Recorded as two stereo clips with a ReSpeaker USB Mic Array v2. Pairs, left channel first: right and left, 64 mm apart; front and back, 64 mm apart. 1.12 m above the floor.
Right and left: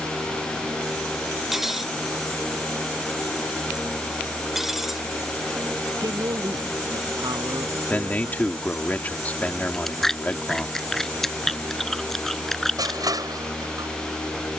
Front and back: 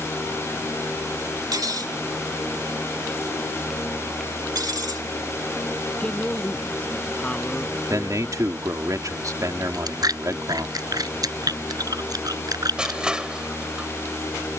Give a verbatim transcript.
Then they too grow rich and spend their money on Red Cross.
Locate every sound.
1.5 s cutlery clinking: 175° left
6.0 s a man speaking: 75° left
7.9 s a man speaking: 155° right
9.7 s chewing: 175° right
12.8 s crushing: 105° left